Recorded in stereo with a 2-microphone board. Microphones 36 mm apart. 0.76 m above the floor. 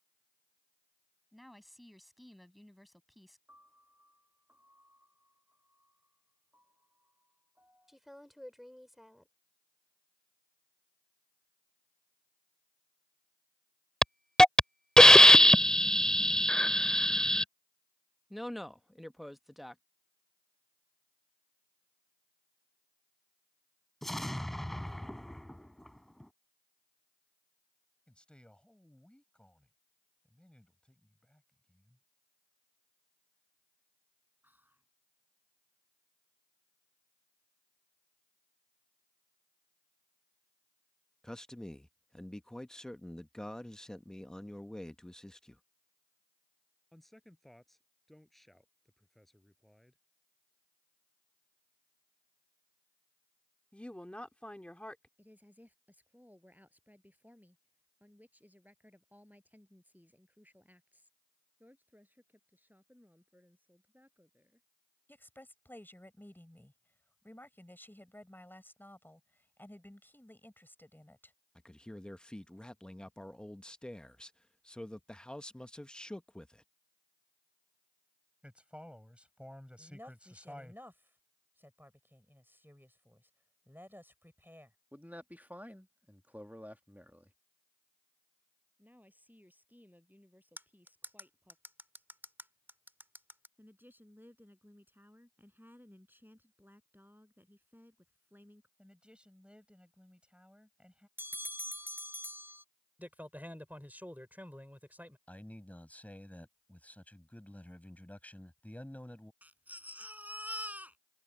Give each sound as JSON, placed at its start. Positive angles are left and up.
{"t": 1.3, "sound": "a woman speaking", "side_deg": 0}
{"t": 3.5, "sound": "a piano", "side_deg": -55}
{"t": 7.9, "sound": "a woman speaking", "side_deg": -5}
{"t": 14.0, "sound": "a hiss", "side_deg": 20}
{"t": 18.3, "sound": "a woman speaking", "side_deg": -5}
{"t": 24.0, "sound": "an explosion", "side_deg": 5}
{"t": 28.1, "sound": "a man speaking", "side_deg": 25}
{"t": 34.4, "sound": "whispering", "side_deg": -60}
{"t": 41.2, "sound": "a man speaking", "side_deg": 15}
{"t": 46.9, "sound": "a man speaking", "side_deg": 5}
{"t": 53.7, "sound": "a woman speaking", "side_deg": 30}
{"t": 55.2, "sound": "a woman speaking", "side_deg": -50}
{"t": 61.6, "sound": "a woman speaking", "side_deg": -55}
{"t": 65.1, "sound": "a woman speaking", "side_deg": 70}
{"t": 71.5, "sound": "a man speaking", "side_deg": 25}
{"t": 78.4, "sound": "a man speaking", "side_deg": -35}
{"t": 79.8, "sound": "a woman speaking", "side_deg": -75}
{"t": 84.9, "sound": "a man speaking", "side_deg": -50}
{"t": 88.8, "sound": "a woman speaking", "side_deg": -55}
{"t": 90.6, "sound": "cutlery clinking", "side_deg": -75}
{"t": 93.6, "sound": "a woman speaking", "side_deg": -70}
{"t": 98.8, "sound": "a woman speaking", "side_deg": -25}
{"t": 101.2, "sound": "a bell", "side_deg": -75}
{"t": 103.0, "sound": "a man speaking", "side_deg": -55}
{"t": 105.3, "sound": "a man speaking", "side_deg": 40}
{"t": 109.4, "sound": "a baby crying", "side_deg": -50}